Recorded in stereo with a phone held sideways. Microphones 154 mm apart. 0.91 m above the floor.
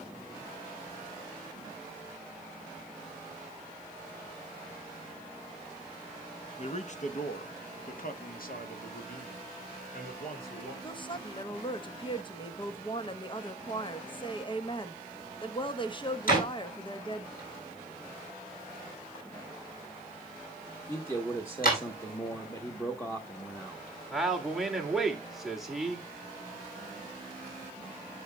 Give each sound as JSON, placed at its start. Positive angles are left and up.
{"t": 6.6, "sound": "a man speaking", "side_deg": 40, "distance_m": 0.7}
{"t": 10.8, "sound": "a woman speaking", "side_deg": 30, "distance_m": 1.0}
{"t": 16.3, "sound": "a door slam", "side_deg": 65, "distance_m": 6.5}
{"t": 20.9, "sound": "a man speaking", "side_deg": 15, "distance_m": 1.1}
{"t": 24.1, "sound": "a man speaking", "side_deg": 0, "distance_m": 2.5}